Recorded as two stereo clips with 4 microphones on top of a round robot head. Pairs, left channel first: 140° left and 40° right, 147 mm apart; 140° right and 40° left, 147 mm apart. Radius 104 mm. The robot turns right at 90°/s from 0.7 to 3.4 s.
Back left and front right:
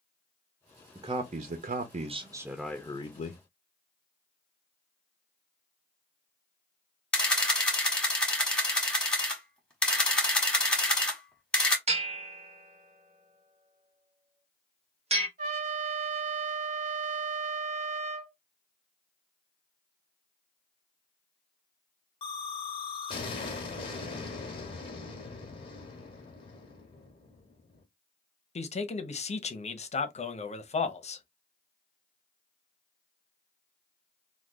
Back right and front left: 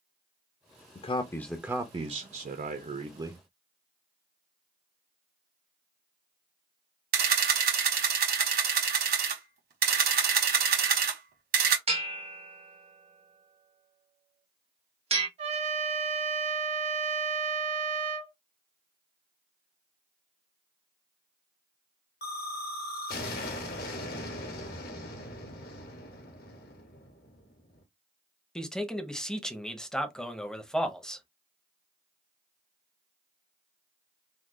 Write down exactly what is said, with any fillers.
"The copies, the copies," said I hurriedly. She's taken to beseeching me to stop going over the falls.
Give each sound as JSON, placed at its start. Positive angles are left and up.
{"t": 0.9, "sound": "a man speaking", "azimuth_deg": -105, "distance_m": 0.6}
{"t": 7.1, "sound": "a camera shutter", "azimuth_deg": 55, "distance_m": 1.5}
{"t": 11.9, "sound": "a bell", "azimuth_deg": 0, "distance_m": 1.2}
{"t": 15.4, "sound": "a trumpet", "azimuth_deg": 0, "distance_m": 1.9}
{"t": 22.2, "sound": "an explosion", "azimuth_deg": -165, "distance_m": 1.0}
{"t": 28.6, "sound": "a man speaking", "azimuth_deg": 135, "distance_m": 0.8}